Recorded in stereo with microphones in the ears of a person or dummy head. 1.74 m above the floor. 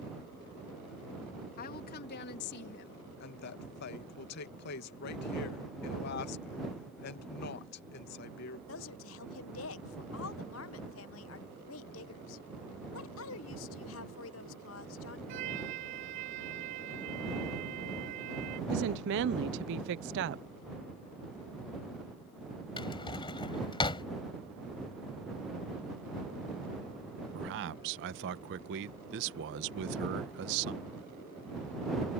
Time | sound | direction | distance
1.6 | a woman speaking | 50° left (ahead or behind) | ?
3.2 | a woman speaking | 60° left (ahead or behind) | ?
8.7 | a woman speaking | 80° left | ?
15.3 | a trumpet | 45° right (ahead or behind) | ?
18.7 | a woman speaking | 65° right (ahead or behind) | ?
22.8 | a drawer | 25° left (ahead or behind) | ?
27.3 | a man speaking | 55° right (ahead or behind) | ?